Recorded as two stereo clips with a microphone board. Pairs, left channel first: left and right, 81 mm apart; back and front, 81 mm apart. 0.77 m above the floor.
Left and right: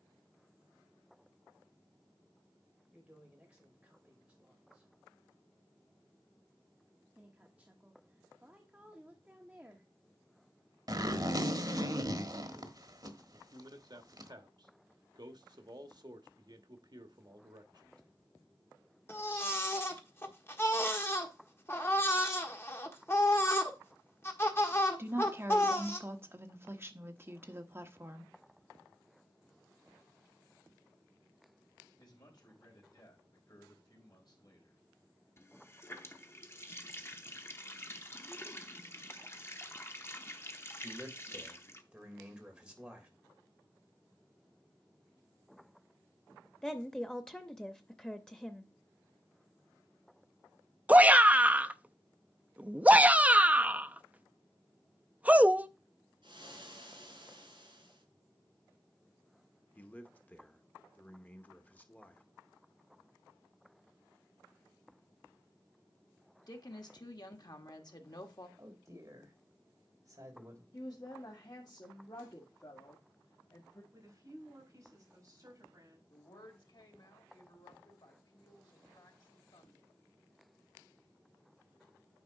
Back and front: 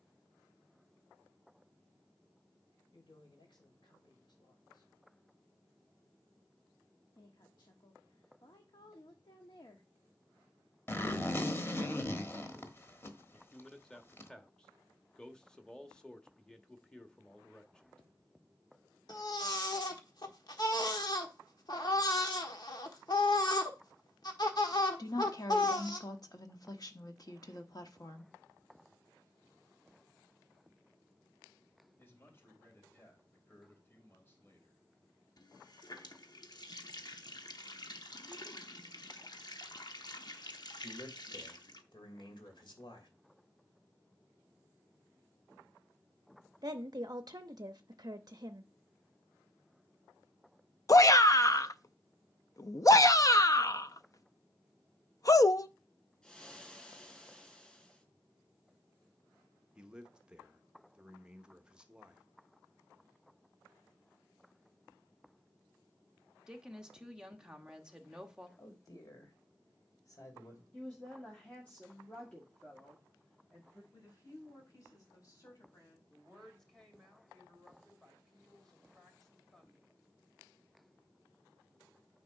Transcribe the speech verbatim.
You're doing an excellent copy of his lines. Kennicott chuckled. By golly, look down there. A few minutes after taps, ghosts of all sorts began to appear from all directions. Do not carry any thoughts of infliction with you to the platform. His much-regretted death occurred a few months later. He lived there the remainder of his life. Then the alternative occurred to him. Hoo-yah! Woo-yah! Hoo! He lived there the remainder of his life. Dick and his two young comrades had no fault. Oh dear, sighed the one. He was then a handsome, rugged fellow, and with a few more pieces of Surturbrand, the words came out, interrupted by peals of cracks and thunder.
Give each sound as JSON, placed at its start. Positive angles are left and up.
{"t": 2.9, "sound": "a man speaking", "azimuth_deg": -165, "distance_m": 4.5}
{"t": 7.1, "sound": "a woman speaking", "azimuth_deg": -160, "distance_m": 1.2}
{"t": 10.9, "sound": "a zipper", "azimuth_deg": -120, "distance_m": 1.1}
{"t": 13.3, "sound": "a man speaking", "azimuth_deg": -100, "distance_m": 1.2}
{"t": 19.1, "sound": "a baby crying", "azimuth_deg": 145, "distance_m": 1.4}
{"t": 25.0, "sound": "a woman speaking", "azimuth_deg": -145, "distance_m": 1.3}
{"t": 32.0, "sound": "a man speaking", "azimuth_deg": 120, "distance_m": 3.5}
{"t": 35.4, "sound": "a running tap", "azimuth_deg": 145, "distance_m": 0.9}
{"t": 40.8, "sound": "a man speaking", "azimuth_deg": -170, "distance_m": 2.5}
{"t": 46.6, "sound": "a woman speaking", "azimuth_deg": 10, "distance_m": 0.6}
{"t": 50.9, "sound": "a shout", "azimuth_deg": -155, "distance_m": 0.5}
{"t": 56.2, "sound": "frying", "azimuth_deg": -105, "distance_m": 5.0}
{"t": 59.8, "sound": "a man speaking", "azimuth_deg": 60, "distance_m": 1.0}
{"t": 66.5, "sound": "a woman speaking", "azimuth_deg": 80, "distance_m": 1.3}
{"t": 68.6, "sound": "a man speaking", "azimuth_deg": -140, "distance_m": 3.5}
{"t": 70.7, "sound": "a woman speaking", "azimuth_deg": 110, "distance_m": 1.9}
{"t": 73.9, "sound": "a woman speaking", "azimuth_deg": -140, "distance_m": 5.0}
{"t": 76.1, "sound": "a woman speaking", "azimuth_deg": 95, "distance_m": 3.0}